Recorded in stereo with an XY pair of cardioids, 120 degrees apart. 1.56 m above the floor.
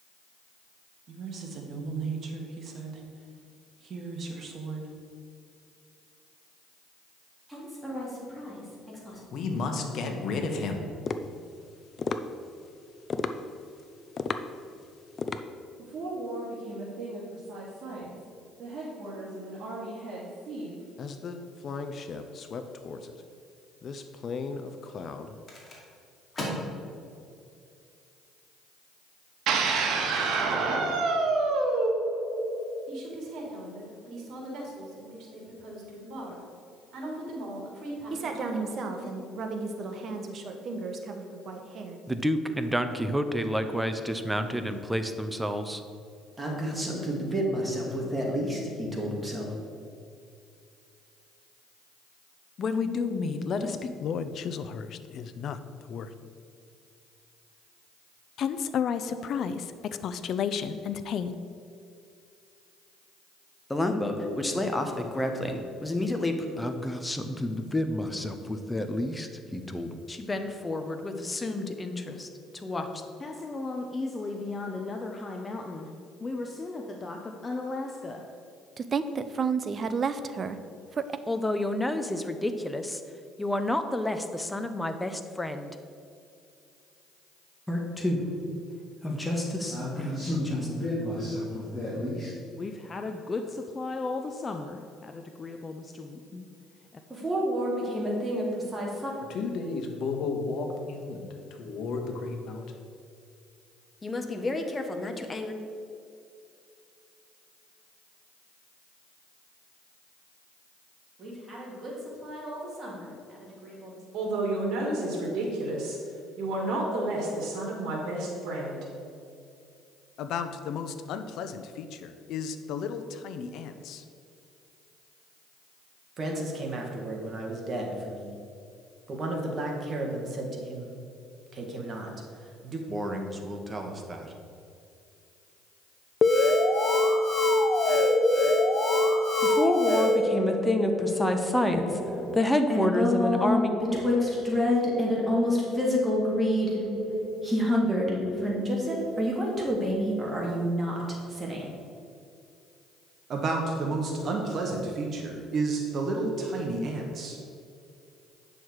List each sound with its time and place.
1.1 s a woman speaking: 45° right, 1.6 m
7.5 s a woman speaking: 5° right, 3 m
9.3 s a man speaking: 55° left, 1.4 m
11.1 s tapping: 35° left, 0.5 m
15.8 s a woman speaking: 55° right, 2.5 m
21.0 s a man speaking: 40° left, 0.6 m
25.5 s a rattle: 20° left, 2.5 m
29.5 s a scream: 65° right, 1.7 m
32.9 s a woman speaking: 65° right, 3 m
38.1 s a woman speaking: 50° right, 1.2 m
42.1 s a man speaking: 10° right, 0.7 m
46.4 s a man speaking: 10° right, 2 m
52.6 s a woman speaking: 40° left, 0.8 m
54.0 s a man speaking: 55° left, 0.6 m
58.4 s a woman speaking: 55° left, 0.5 m
63.7 s a man speaking: 10° left, 1.1 m
66.6 s a man speaking: 5° left, 0.7 m
70.1 s a woman speaking: 15° left, 0.9 m
73.2 s a woman speaking: 20° left, 0.7 m
78.8 s a woman speaking: 35° right, 0.5 m
81.3 s a man speaking: 5° left, 0.7 m
87.7 s a man speaking: 5° left, 1.3 m
89.7 s a man speaking: 25° left, 3 m
92.6 s a woman speaking: 25° left, 0.5 m
97.1 s a woman speaking: 20° right, 2.5 m
99.2 s a man speaking: 60° left, 1.5 m
104.0 s a woman speaking: 20° left, 0.9 m
111.2 s a woman speaking: 30° right, 3 m
114.1 s a man speaking: 70° right, 2.5 m
120.2 s a man speaking: 65° left, 0.7 m
126.2 s a man speaking: 40° right, 2 m
132.9 s a man speaking: 25° right, 1.3 m
136.2 s an alarm: 30° left, 1.2 m
139.4 s a woman speaking: 5° left, 0.9 m
142.7 s a woman speaking: 10° right, 2 m
148.7 s a woman speaking: 25° right, 2.5 m
153.3 s a man speaking: 50° right, 1.3 m